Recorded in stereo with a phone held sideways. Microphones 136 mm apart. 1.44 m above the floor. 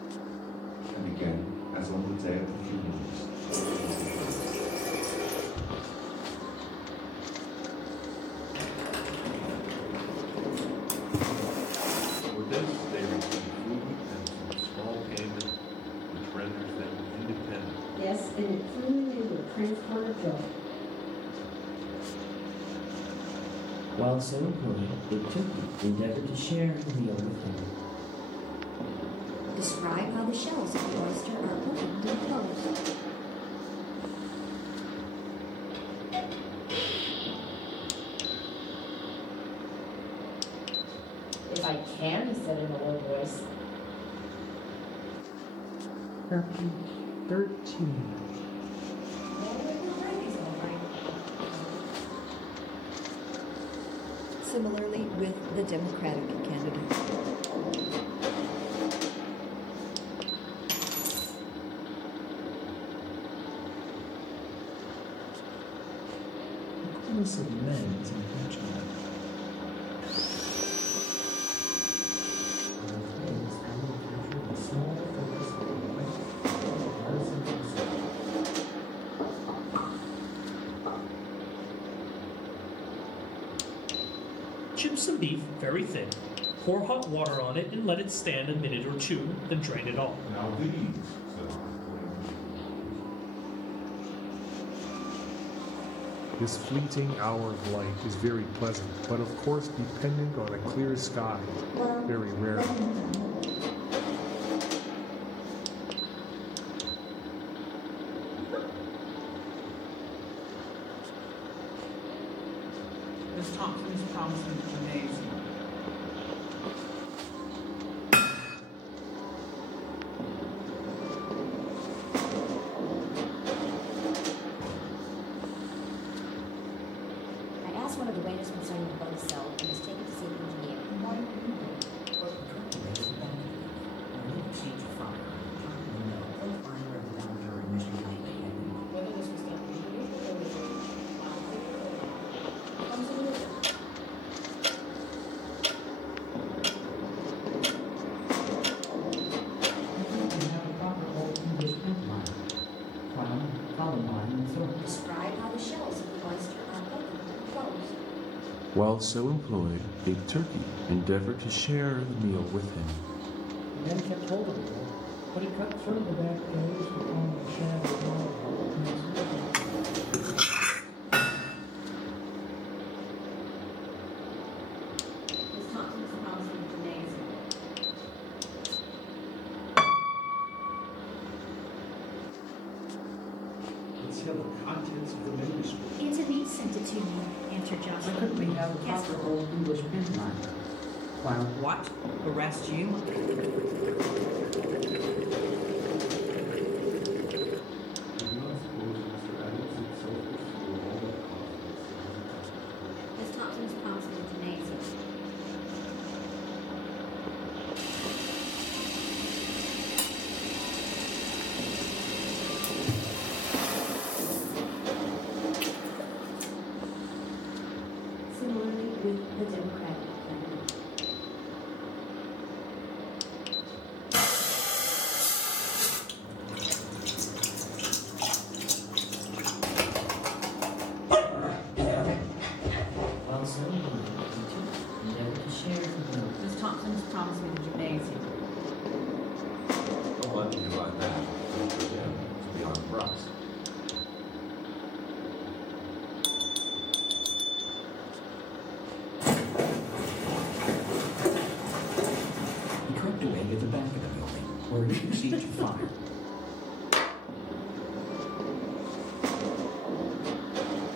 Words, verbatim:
And again, as on the day of the funerals. For this, they receive food and some small payment, which renders them independent. Yes, and it truly is a transport of joy. While so employed, the turkey endeavored to share the meal with him. Describe how the shells of the oyster are opened and closed. If I can, he said in a low voice. Chapter thirteen. Similarly with the Democratic candidate. The chorus of men is intentional. A small focus on the white, partisan concept. Chip some beef very thin, pour hot water on it, and let it stand a minute or two, then drain it off. Now these, said I. This fleeting hour of light is very pleasant, but of course dependent on a clear sky, very rare. Miss Thompson's Thompson's Gymnasium. I asked one of the waiters concerning the bug cell and was taken to see the engineer. Why did you do it? Well, the current latest bug will need to change the fire. You know, close by where the Dallas Mission Highway had been. Whether this was done legally or illegally. Describe how the shells of the oyster are opened and closed. While so employed, Big Turkey endeavored to share the meal with him. The man kept hold of it, but he cut through the back gaze upon the shadow wall. Miss Thompson's Thompson's Gymnasium. Let's have the contents of the manuscript. Anthony sent it to me, answered Joshua. Why couldn't we have a proper old English pen line? Well, what? Arrest you? Miss Thompson's Thompson's Gymnasium. Similarly with the Democratic candidate. While so employed, he took endeavored to share the meal. Miss Thompson's Thompson's Gymnasium. Don't let me do like that. For them, it's beyond price. Away to the back of the building, where he received a fire.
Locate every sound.
0.9 s a man speaking: 85° left, 5.5 m
3.5 s a running tap: 15° right (ahead or behind), 4 m
5.6 s a thud: 30° right (ahead or behind), 1.3 m
8.5 s crumpling: 70° left (ahead or behind), 4 m
10.9 s a splash: 20° right (ahead or behind), 0.8 m
12.3 s a man speaking: 10° right (ahead or behind), 1.2 m
18.0 s a woman speaking: 40° left (ahead or behind), 3 m
24.0 s a man speaking: 80° right, 1.1 m
29.6 s a woman speaking: 65° right (ahead or behind), 1.7 m
35.7 s a hiss: 65° left (ahead or behind), 4 m
41.5 s a woman speaking: 55° left (ahead or behind), 5.5 m
46.3 s a woman speaking: 30° left (ahead or behind), 0.5 m
49.3 s a woman speaking: 60° left (ahead or behind), 4 m
54.4 s a woman speaking: 70° right (ahead or behind), 0.6 m
60.7 s a dropped coin: 35° right (ahead or behind), 1.9 m
66.8 s a man speaking: 55° left (ahead or behind), 1.2 m
70.0 s sawing: 50° right (ahead or behind), 1.8 m
72.8 s a man speaking: 20° right (ahead or behind), 4 m
79.2 s knocking: 85° left, 2.5 m
84.8 s a man speaking: 75° left (ahead or behind), 0.9 m
90.3 s a man speaking: 70° left (ahead or behind), 3 m
96.4 s a man speaking: 25° right (ahead or behind), 0.5 m
101.7 s a woman speaking: 85° left, 2.5 m
108.3 s a giggle: 5° right (ahead or behind), 4 m
113.3 s a woman speaking: 15° right (ahead or behind), 1.5 m
118.1 s hammering: 75° right (ahead or behind), 1.1 m
124.6 s a crack: 80° left, 3.5 m
127.6 s a woman speaking: 5° right (ahead or behind), 1.4 m
130.9 s a woman speaking: 60° left (ahead or behind), 4 m
132.4 s a man speaking: 20° right (ahead or behind), 4 m
138.9 s a woman speaking: 85° left, 5.5 m
143.6 s ticking: 50° right (ahead or behind), 0.5 m
149.9 s a man speaking: 75° left (ahead or behind), 4.5 m
154.8 s a woman speaking: centre (ahead or behind), 6 m
158.8 s a man speaking: 25° right (ahead or behind), 0.5 m
163.8 s a man speaking: 50° right (ahead or behind), 1.1 m
165.8 s a man speaking: 25° left (ahead or behind), 5 m
169.5 s cutlery clinking: 10° right (ahead or behind), 0.5 m
171.1 s hammering: 10° left (ahead or behind), 6 m
175.5 s a woman speaking: 5° right (ahead or behind), 2.5 m
179.8 s a piano: 5° right (ahead or behind), 1.2 m
184.0 s a man speaking: 55° left (ahead or behind), 5 m
186.0 s a woman speaking: 75° right (ahead or behind), 1.1 m
188.0 s a man speaking: 5° right (ahead or behind), 3 m
191.6 s a woman speaking: 55° right (ahead or behind), 0.9 m
193.1 s boiling: 85° right, 0.6 m
198.2 s a man speaking: 20° left (ahead or behind), 3 m
203.2 s a woman speaking: 65° left (ahead or behind), 1.7 m
207.8 s a camera shutter: 65° left (ahead or behind), 3.5 m
212.6 s a splash: 10° right (ahead or behind), 1.3 m
218.3 s a woman speaking: 40° left (ahead or behind), 4 m
224.1 s breathing: 40° left (ahead or behind), 2.0 m
226.1 s a splash: 50° left (ahead or behind), 1.1 m
229.6 s a bird: 20° right (ahead or behind), 2 m
231.1 s a dog barking: 75° left (ahead or behind), 4 m
233.2 s a man speaking: 85° left, 5.5 m
236.4 s a woman speaking: 15° right (ahead or behind), 1.1 m
240.2 s a man speaking: 35° right (ahead or behind), 1.6 m
246.2 s a bell: 40° right (ahead or behind), 0.5 m
249.2 s a rattle: 20° left (ahead or behind), 3 m
252.9 s a man speaking: 85° left, 2 m
254.9 s a giggle: 20° left (ahead or behind), 0.8 m
256.9 s a clap: 55° left (ahead or behind), 1.3 m